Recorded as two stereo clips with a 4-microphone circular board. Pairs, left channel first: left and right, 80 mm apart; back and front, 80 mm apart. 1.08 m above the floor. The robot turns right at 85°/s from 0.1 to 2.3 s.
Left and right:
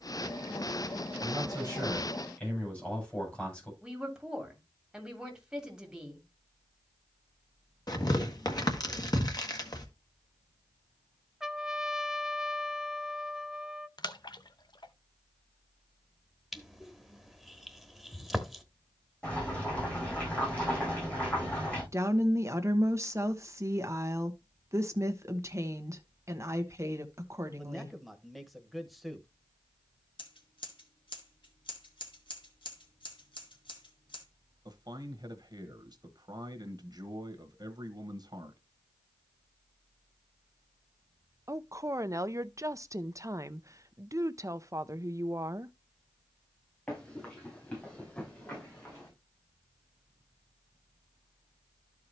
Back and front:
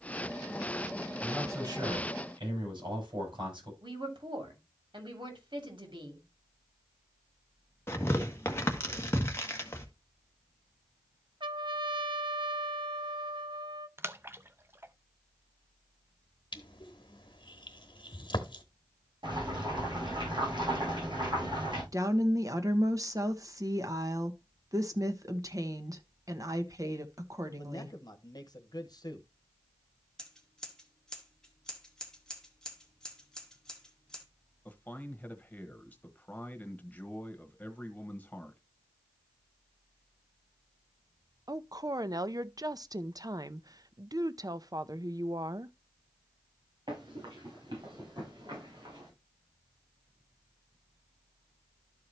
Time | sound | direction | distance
1.2 | a man speaking | 75° right | 7 m
3.8 | a woman speaking | 5° right | 2.5 m
7.9 | tearing paper | 125° left | 1.4 m
11.4 | a trumpet | 5° right | 0.5 m
14.0 | a splash | 60° left | 0.7 m
16.5 | crushing | straight behind | 1.1 m
19.2 | boiling | 25° left | 8.5 m
21.9 | a woman speaking | 40° right | 1.2 m
27.6 | a man speaking | straight behind | 1.3 m
30.2 | scissors | 100° left | 1.7 m
34.6 | a man speaking | 110° right | 1.4 m
41.5 | a woman speaking | 40° right | 0.5 m
46.9 | running footsteps | 15° left | 7 m